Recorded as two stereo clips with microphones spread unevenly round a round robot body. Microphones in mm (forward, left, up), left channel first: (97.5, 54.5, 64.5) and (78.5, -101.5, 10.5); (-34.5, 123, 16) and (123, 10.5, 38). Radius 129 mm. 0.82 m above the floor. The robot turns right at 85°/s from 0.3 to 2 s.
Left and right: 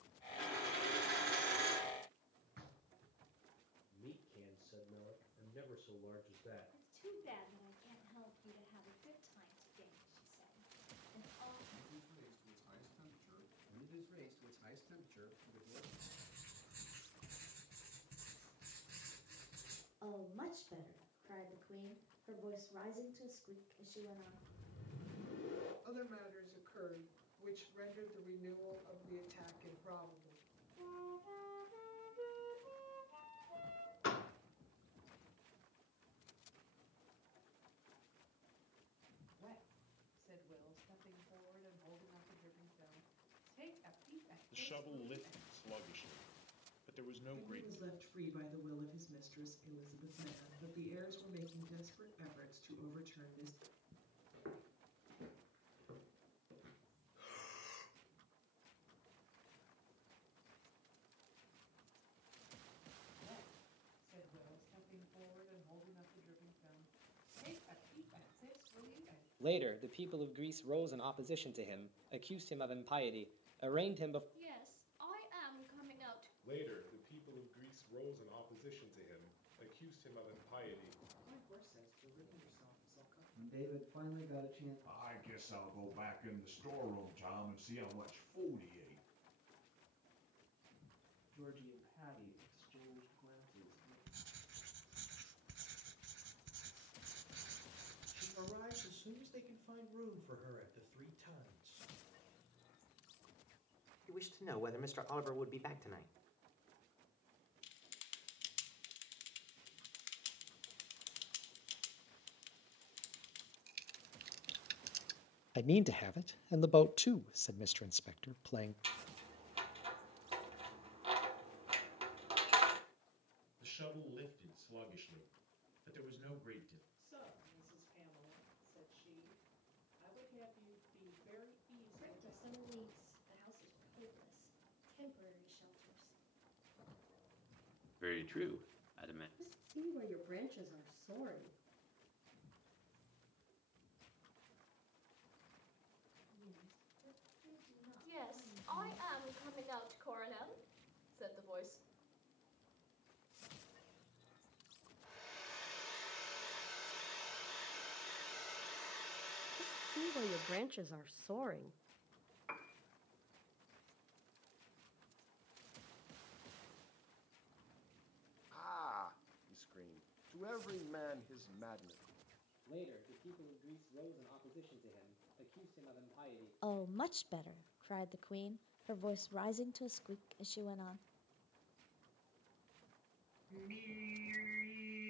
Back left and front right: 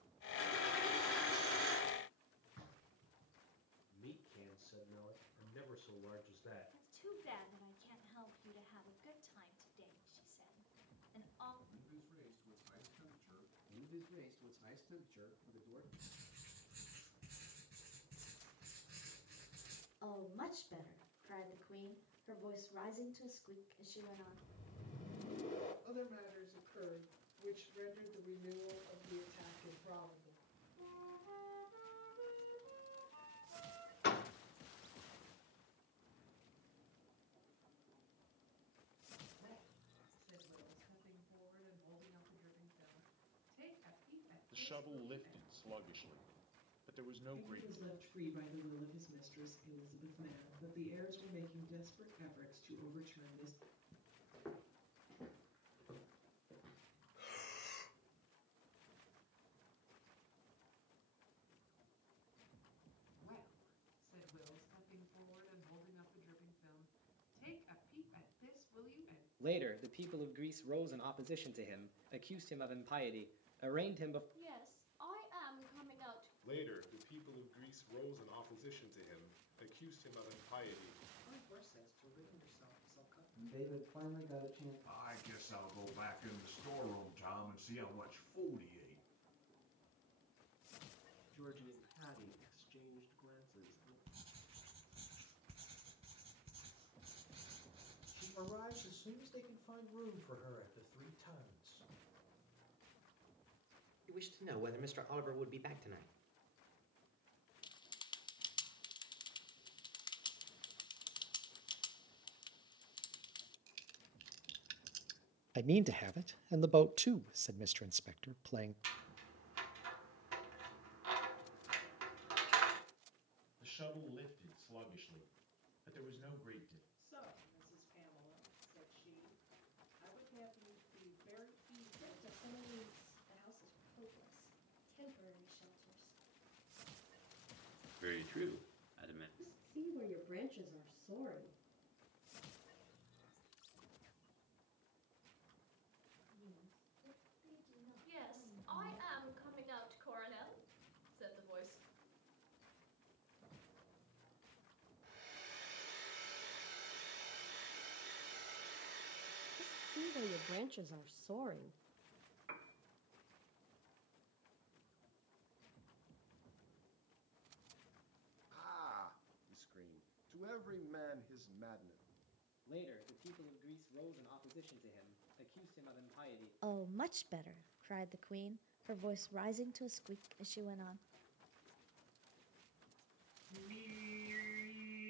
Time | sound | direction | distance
0.4 | a dropped coin | 165° left | 6.5 m
2.6 | knocking | 85° right | 6 m
3.9 | a man speaking | 150° left | 2.5 m
6.7 | a woman speaking | 145° left | 3 m
11.6 | a man speaking | 40° right | 6 m
13.7 | a man speaking | 110° right | 8 m
15.9 | writing | 90° right | 7 m
20.0 | a woman speaking | 170° right | 3 m
24.2 | a whoosh | 95° left | 3 m
25.8 | a woman speaking | 95° right | 9 m
30.8 | a flute | 60° right | 6 m
34.0 | a door slam | 115° left | 1.6 m
39.3 | a woman speaking | 60° right | 5 m
44.5 | a man speaking | 30° left | 1.7 m
47.3 | a woman speaking | 100° right | 9.5 m
53.6 | footsteps | 130° right | 2.5 m
57.1 | breathing | 105° left | 1.4 m
63.1 | a woman speaking | straight behind | 6.5 m
69.4 | a man speaking | 85° right | 0.9 m
74.3 | a woman speaking | 115° right | 2.0 m
76.4 | a man speaking | 135° left | 3.5 m
81.1 | a man speaking | 170° right | 8 m
83.3 | a man speaking | 120° right | 5.5 m
84.8 | a man speaking | 155° right | 6 m
91.3 | a woman speaking | straight behind | 5 m
94.1 | writing | 100° right | 1.1 m
98.1 | a man speaking | 145° right | 3.5 m
104.1 | a man speaking | 5° left | 2.5 m
107.6 | typing on a keyboard | 75° left | 0.6 m
113.7 | a crack | 65° right | 0.7 m
115.5 | a man speaking | 20° left | 0.5 m
118.8 | scissors | 45° right | 1.9 m
123.6 | a man speaking | 120° right | 4.5 m
127.0 | a woman speaking | 155° right | 7 m
132.0 | a woman speaking | 155° right | 4 m
138.0 | a man speaking | 10° right | 1.6 m
139.4 | a woman speaking | 100° right | 9 m
146.3 | a woman speaking | 95° right | 4 m
148.0 | a woman speaking | 25° right | 3 m
155.0 | a hair dryer | 5° right | 2.5 m
159.6 | a woman speaking | 80° right | 0.6 m
162.5 | a piano | 15° right | 1.8 m
168.5 | a man speaking | 5° right | 1.1 m
172.7 | a man speaking | 150° left | 1.2 m
176.6 | a woman speaking | 15° left | 0.6 m
183.5 | singing | 80° right | 4.5 m